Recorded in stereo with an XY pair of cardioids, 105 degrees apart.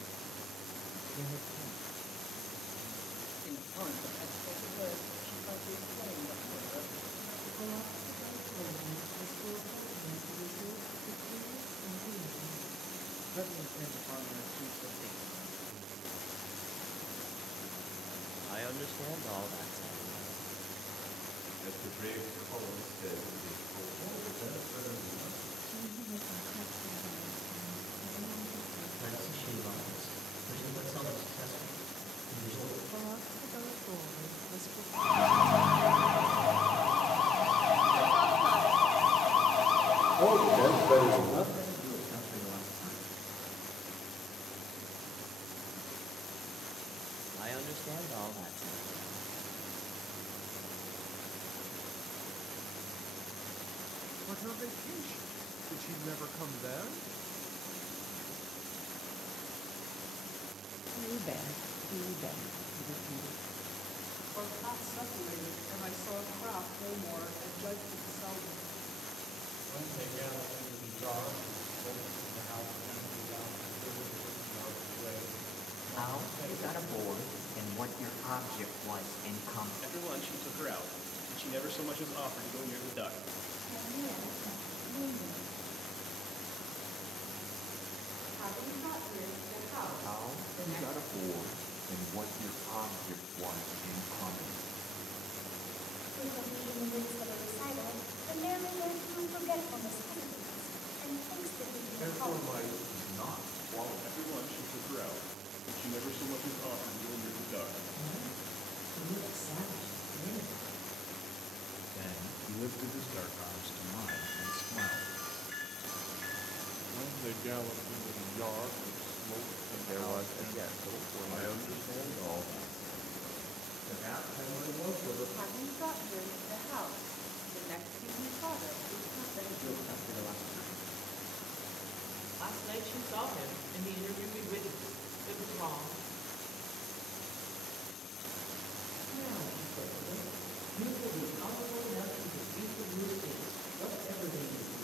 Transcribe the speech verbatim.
in the tent. In time, as the word she might be explained that word, to go up to the throne, restore holiness to resort to goodness and healing. Let me attend upon her truth of faith. I understand all that, Samuel. As the brave Colin said, it is for all the benefit of the other. Princess she loves, but she lets on the successful. For us to go forward was oh, that's better than nothing. I understand all that. But her vacation, did she never come then? Too bad, too bad, he repeated. Our paths separated, and I saw a craft no more and judged it seldom. When they gathered into the jar, spoke to the house empty down to the river north way. How you got aboard, and what your object was in common. After lunch, he took her out, and she never so much as offered to go near the duck. Having got rid of the house, how you got aboard, and what your object was in common. We have been in the midst of a recital, the narrator through forgetfulness hesitates, and thinks that he can therefore life is not quality. After lunch, she took her out, and she never so much as offered to go near the duck. You look savage, really. Then he lifted his dark arms to mine and smiled. When they galloped into the yard with smoke and there was a gentle, I understand all that. The half family was with us. Having got rid of the house, the next thing we thought of was nothing. You looked after the last time. Last night she saw him in the interview we witnessed. It was wrong. Now, she said, you will be powerful enough to defeat the blue states, whatever they do.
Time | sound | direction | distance
1.1 | a man speaking | 10° right | 0.7 m
3.5 | a man speaking | 50° left | 1.9 m
7.4 | a woman speaking | 55° right | 9.5 m
13.3 | a man speaking | 25° right | 1.2 m
18.4 | a man speaking | 10° right | 0.9 m
21.6 | a man speaking | 40° right | 8 m
24.0 | a man speaking | 60° right | 9.5 m
25.6 | a woman speaking | 20° right | 2.5 m
29.0 | a man speaking | 30° right | 9.5 m
32.8 | a woman speaking | 50° right | 1.4 m
34.9 | a siren | 60° left | 3 m
40.2 | a man speaking | straight ahead | 5 m
41.5 | a man speaking | 60° right | 9 m
47.3 | a man speaking | 40° right | 1.4 m
54.3 | a man speaking | 35° right | 0.7 m
60.9 | a woman speaking | 15° left | 0.9 m
64.3 | a woman speaking | 10° left | 4 m
69.7 | a man speaking | 35° right | 8 m
75.9 | a man speaking | 55° left | 3 m
79.8 | a man speaking | straight ahead | 2 m
83.7 | a woman speaking | 70° right | 7 m
88.4 | a woman speaking | 65° right | 4.5 m
90.0 | a man speaking | 35° right | 1.6 m
96.2 | a woman speaking | 45° left | 5 m
102.0 | a man speaking | 40° right | 5.5 m
104.0 | a man speaking | 20° right | 2 m
107.9 | a woman speaking | 55° right | 7.5 m
112.0 | a man speaking | 55° left | 1.8 m
114.1 | a doorbell | 10° right | 4.5 m
116.9 | a man speaking | 30° right | 1.3 m
119.7 | a man speaking | 45° right | 0.7 m
121.2 | a man speaking | 35° left | 2 m
123.9 | a man speaking | 35° right | 8 m
125.3 | a woman speaking | 20° right | 3 m
129.4 | a man speaking | 65° left | 2.5 m
132.4 | a woman speaking | 35° right | 5 m
139.1 | a woman speaking | 50° right | 8 m